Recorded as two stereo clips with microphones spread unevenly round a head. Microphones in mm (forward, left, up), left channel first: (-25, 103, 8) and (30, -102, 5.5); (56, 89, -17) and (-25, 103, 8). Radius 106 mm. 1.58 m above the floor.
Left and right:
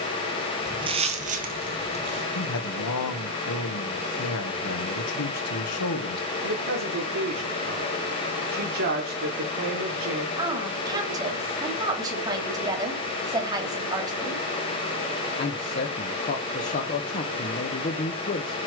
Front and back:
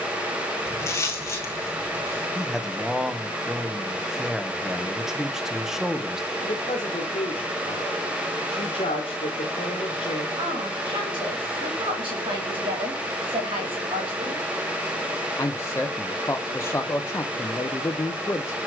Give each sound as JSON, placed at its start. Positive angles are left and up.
{"t": 0.7, "sound": "footsteps", "azimuth_deg": -50, "distance_m": 1.6}
{"t": 2.4, "sound": "a man speaking", "azimuth_deg": 85, "distance_m": 1.4}
{"t": 6.4, "sound": "a man speaking", "azimuth_deg": -45, "distance_m": 2.0}
{"t": 10.4, "sound": "a woman speaking", "azimuth_deg": -150, "distance_m": 3.0}
{"t": 15.4, "sound": "a man speaking", "azimuth_deg": 55, "distance_m": 0.9}